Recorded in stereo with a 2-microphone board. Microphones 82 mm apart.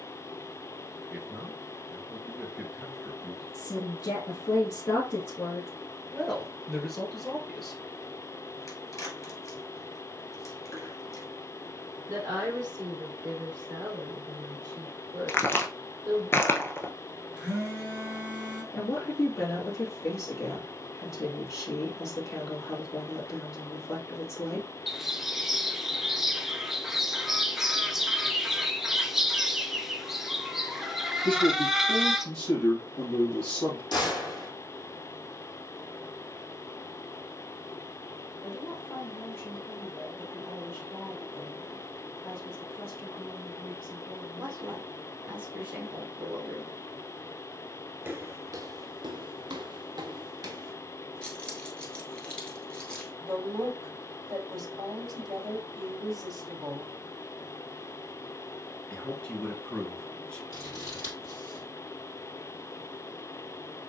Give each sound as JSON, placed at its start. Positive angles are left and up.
{"t": 1.1, "sound": "a man speaking", "side_deg": -5, "distance_m": 1.3}
{"t": 3.5, "sound": "a woman speaking", "side_deg": 35, "distance_m": 1.9}
{"t": 6.1, "sound": "a woman speaking", "side_deg": 5, "distance_m": 1.7}
{"t": 8.7, "sound": "a crack", "side_deg": 40, "distance_m": 2.0}
{"t": 12.1, "sound": "a woman speaking", "side_deg": -40, "distance_m": 3.5}
{"t": 15.3, "sound": "a crack", "side_deg": 30, "distance_m": 0.7}
{"t": 17.4, "sound": "a phone buzzing", "side_deg": -15, "distance_m": 1.8}
{"t": 18.7, "sound": "a woman speaking", "side_deg": 35, "distance_m": 2.5}
{"t": 24.9, "sound": "a bird", "side_deg": -5, "distance_m": 0.5}
{"t": 31.2, "sound": "a man speaking", "side_deg": 30, "distance_m": 2.5}
{"t": 33.9, "sound": "a gunshot", "side_deg": 60, "distance_m": 3.0}
{"t": 38.4, "sound": "a woman speaking", "side_deg": 30, "distance_m": 2.5}
{"t": 44.4, "sound": "a woman speaking", "side_deg": -25, "distance_m": 3.0}
{"t": 48.0, "sound": "footsteps", "side_deg": -25, "distance_m": 1.0}
{"t": 51.2, "sound": "keys jangling", "side_deg": 15, "distance_m": 1.2}
{"t": 53.2, "sound": "a woman speaking", "side_deg": -50, "distance_m": 4.0}
{"t": 58.9, "sound": "a man speaking", "side_deg": 15, "distance_m": 1.4}
{"t": 60.5, "sound": "scissors", "side_deg": -35, "distance_m": 3.5}